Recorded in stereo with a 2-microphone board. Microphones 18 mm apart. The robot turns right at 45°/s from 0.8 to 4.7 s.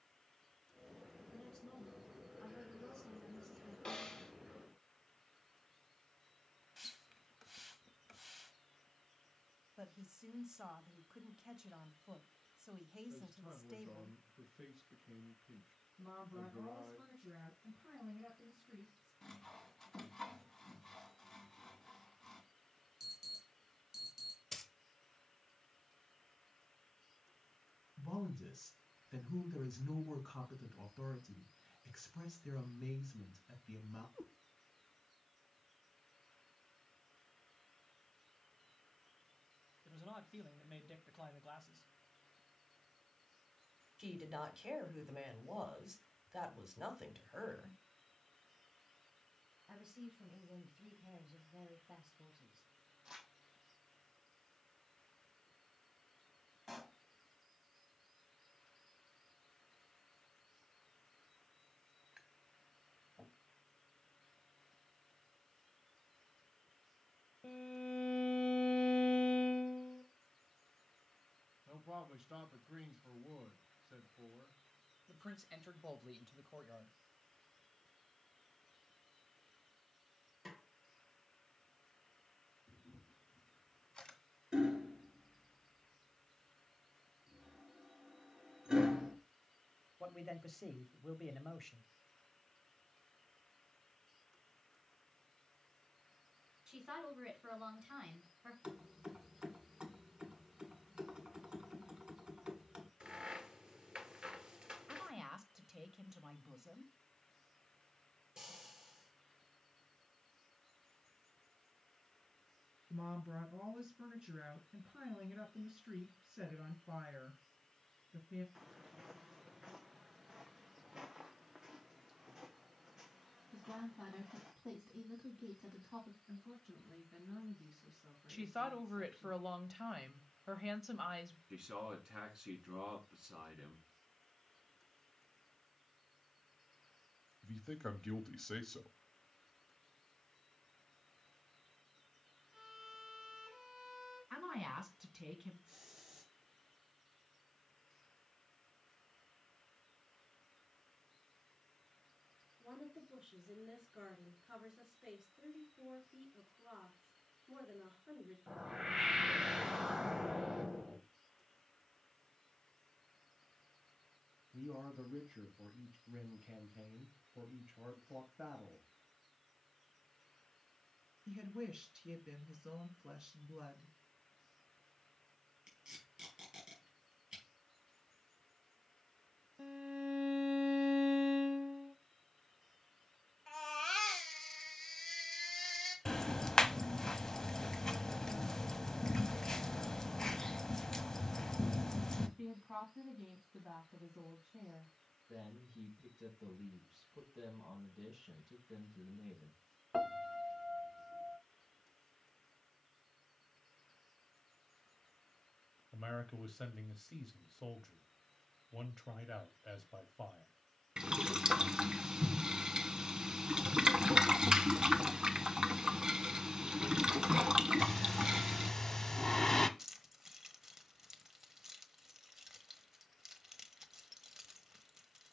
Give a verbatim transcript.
That's normal. Our reward silence is necessary. But he soon saw that he couldn't catch it on foot, so he hastened to the stable. On, her face became pink. Mom brought all his furniture out and piling it up in the street. Volunteers, than whom there is no more competent authority, expressed their amazement at the amount. It was an odd feeling that made Dick decline the glasses. She did not care who the man was. That was nothing to her. I received from England three pairs of very fast horses. They'll probably stop at Green's for wood, said Fuller. The prince entered boldly into the courtyard. What we then perceive will be an emotion. She thought over it for a long time. Her Am I asked to take him to my bosom? Mom brought all his furniture out and, piling it up in the street, set it on fire. The fifth. His grandfather had placed a little gate at the top of. Unfortunately, the Normandy so suffered. She thought over it for a long time. Her handsome eyes. She saw a taxi draw up beside him. If you think I'm guilty, say so. Am I asked to take him? One of the bushes in this garden covers a space thirty-four feet across, more than a hundred feet wide. We are the richer for each grim campaign, for each hard-fought battle. He had wished he had been his own flesh and blood. He had propped it against the back of his old chair. Then he picked up the leaves, put them on the dish, and took them to the maiden. America was sending a seasoned soldier, one tried out as by fire.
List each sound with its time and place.
1.3 s a woman speaking: 45° left, 4 m; by 3.8 s 155° left, 4 m
3.9 s a snare drum: 60° left (ahead or behind), 1.7 m; by 4.3 s 50° left (ahead or behind), 1.7 m
6.8 s a splash: centre (ahead or behind), 0.6 m
9.8 s a woman speaking: 25° right (ahead or behind), 1.0 m
13.1 s a man speaking: 25° right (ahead or behind), 3 m
16.0 s a woman speaking: 50° right (ahead or behind), 3 m
19.2 s sawing: 25° left (ahead or behind), 2 m
23.0 s an alarm: 30° right (ahead or behind), 3.5 m
24.5 s a dropped coin: 15° left (ahead or behind), 0.7 m
28.0 s a woman speaking: 5° left (ahead or behind), 2.5 m
34.1 s a cat meowing: 60° right (ahead or behind), 1.4 m
39.9 s a man speaking: 5° left (ahead or behind), 1.3 m
44.0 s a woman speaking: 25° right (ahead or behind), 1.8 m
49.7 s a woman speaking: 45° right (ahead or behind), 4.5 m
53.0 s crumpling: 50° right (ahead or behind), 3.5 m
56.7 s a pop: centre (ahead or behind), 1.3 m
62.2 s tapping: 20° right (ahead or behind), 1.8 m
67.4 s a violin: 90° left, 1.1 m
71.7 s a man speaking: 25° right (ahead or behind), 1.4 m
75.1 s a man speaking: centre (ahead or behind), 0.9 m
80.5 s a snare drum: 10° right (ahead or behind), 2.5 m
82.7 s a camera shutter: 60° left (ahead or behind), 1.8 m
84.5 s hammering: 55° right (ahead or behind), 2 m
90.0 s a man speaking: 15° left (ahead or behind), 1.0 m
96.7 s a woman speaking: 55° right (ahead or behind), 2.5 m
98.6 s keys jangling: 65° right (ahead or behind), 1.6 m
103.0 s a crack: 75° right (ahead or behind), 1.3 m
104.9 s a woman speaking: 15° right (ahead or behind), 1.0 m
108.4 s frying: 50° right (ahead or behind), 5.5 m
112.9 s a woman speaking: 55° right (ahead or behind), 4 m
118.5 s footsteps: 25° right (ahead or behind), 1.1 m; by 124.5 s 50° right (ahead or behind), 5 m
123.5 s a woman speaking: 40° right (ahead or behind), 2 m
126.3 s a woman speaking: 20° right (ahead or behind), 4 m
128.3 s a woman speaking: 5° right (ahead or behind), 1.1 m
131.5 s a man speaking: 40° right (ahead or behind), 2.5 m
137.4 s a man speaking: 25° left (ahead or behind), 1.1 m
142.5 s a violin: 45° right (ahead or behind), 5.5 m
144.3 s a woman speaking: 15° right (ahead or behind), 2.5 m
145.7 s a hiss: 45° right (ahead or behind), 3.5 m
152.6 s a woman speaking: 35° right (ahead or behind), 4 m
158.5 s a whoosh: 55° right (ahead or behind), 3 m
164.5 s a man speaking: 45° right (ahead or behind), 4.5 m
171.3 s a woman speaking: 35° right (ahead or behind), 2.5 m
175.7 s tape being pulled: 50° right (ahead or behind), 5 m
179.6 s a violin: 55° right (ahead or behind), 0.9 m
183.5 s a baby crying: 20° left (ahead or behind), 2 m
186.1 s ticking: 40° left (ahead or behind), 0.8 m
192.4 s a woman speaking: 40° right (ahead or behind), 1.9 m
195.3 s a man speaking: 20° right (ahead or behind), 5 m
199.9 s a piano: 5° right (ahead or behind), 0.7 m
205.9 s a man speaking: 25° left (ahead or behind), 1.3 m
211.0 s boiling: 50° right (ahead or behind), 0.8 m
217.8 s breathing: 35° left (ahead or behind), 0.7 m
219.8 s keys jangling: 15° right (ahead or behind), 0.9 m